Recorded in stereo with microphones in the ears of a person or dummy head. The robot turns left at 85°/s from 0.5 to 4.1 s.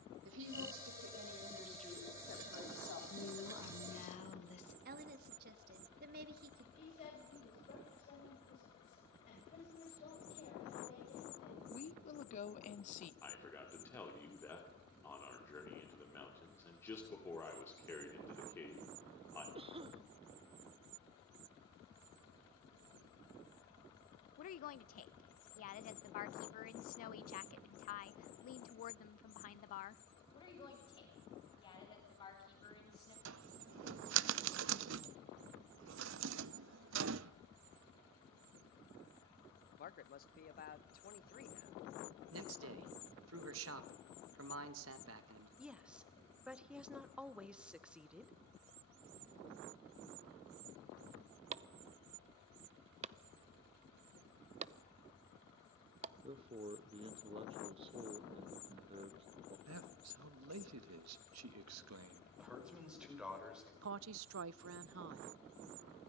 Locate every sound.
0.2 s a woman speaking: 65° right, 3.5 m; by 3.0 s 85° left, 3.5 m
3.1 s a woman speaking: 135° left, 1.4 m; by 4.8 s 50° left, 1.4 m
4.8 s a woman speaking: 45° right (ahead or behind), 2.0 m
6.8 s a woman speaking: 50° left (ahead or behind), 8 m
11.7 s a woman speaking: 55° left (ahead or behind), 0.9 m
13.2 s a man speaking: 25° left (ahead or behind), 3 m
19.6 s a cough: 40° right (ahead or behind), 0.7 m
24.4 s a woman speaking: 40° left (ahead or behind), 0.6 m
30.3 s a woman speaking: 20° left (ahead or behind), 8.5 m
33.2 s a cupboard door: 80° right, 0.6 m
39.8 s a man speaking: 35° left (ahead or behind), 0.8 m
42.3 s a man speaking: 65° right (ahead or behind), 2 m
45.6 s a woman speaking: 15° right (ahead or behind), 1.0 m
51.5 s chopping: 30° right (ahead or behind), 0.6 m
56.2 s a man speaking: 20° right (ahead or behind), 0.6 m
59.7 s a man speaking: 85° right, 1.3 m
62.4 s a man speaking: 15° right (ahead or behind), 6 m
63.8 s a woman speaking: 85° right, 0.5 m